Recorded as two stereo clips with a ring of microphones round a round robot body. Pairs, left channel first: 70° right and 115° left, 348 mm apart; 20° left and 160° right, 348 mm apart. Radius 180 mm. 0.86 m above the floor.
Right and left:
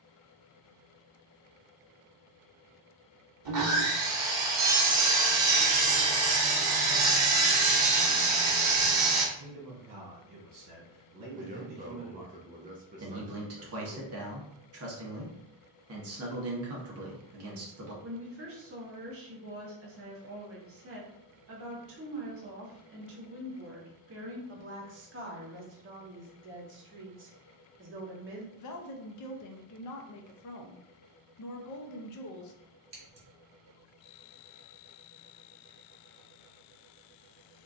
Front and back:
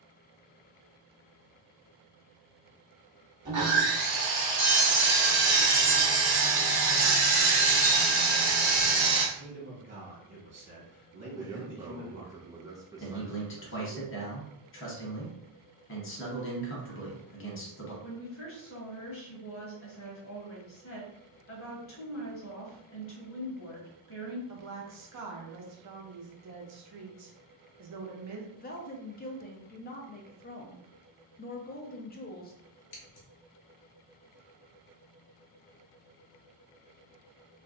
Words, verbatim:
He entrava per quella Then he blinked twice at spettacolo. Belle, trustingly, and snuggled in comfortably against the blanket. When we first saw her, she was, as I have already said, about two miles off and to windward, bearing A black sky rested on these dead streets, as though in a myth. Velvet and gilding do not make a throne, nor gold and jewels.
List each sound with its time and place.
3.5 s sawing: 135° left, 1.2 m
9.3 s a man speaking: 150° left, 1.6 m
11.3 s a man speaking: 135° left, 0.5 m
13.0 s a man speaking: 70° left, 1.2 m
18.0 s a woman speaking: 70° left, 1.1 m
24.5 s a woman speaking: 165° left, 0.9 m
28.6 s a woman speaking: 40° right, 0.6 m
32.9 s scissors: 40° left, 1.3 m